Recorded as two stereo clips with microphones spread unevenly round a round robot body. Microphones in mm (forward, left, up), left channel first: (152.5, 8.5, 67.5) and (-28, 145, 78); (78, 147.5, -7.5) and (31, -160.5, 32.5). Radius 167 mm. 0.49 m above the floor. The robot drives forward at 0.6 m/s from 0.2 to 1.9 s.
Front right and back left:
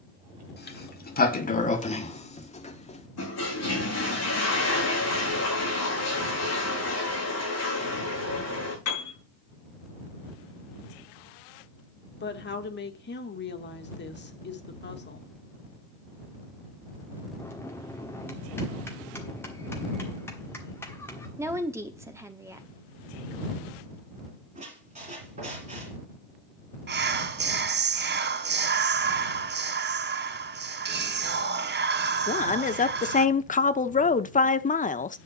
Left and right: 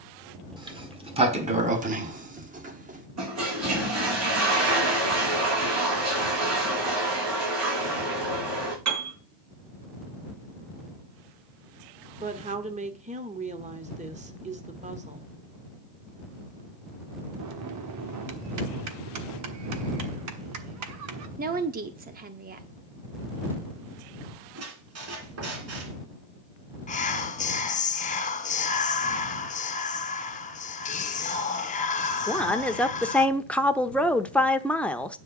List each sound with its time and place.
0.6 s a sliding door: 20° right, 1.8 m; by 3.1 s 45° right, 1.4 m
3.2 s a toilet flushing: 60° right, 5.5 m
8.8 s a piano: 60° right, 4.5 m
12.2 s a woman speaking: 30° right, 1.5 m
17.4 s a bell: 110° right, 1.3 m
21.4 s a woman speaking: 145° right, 1.0 m
24.6 s a squeak: 150° right, 2 m
26.9 s whispering: 130° left, 1.0 m
32.3 s a woman speaking: 5° left, 0.9 m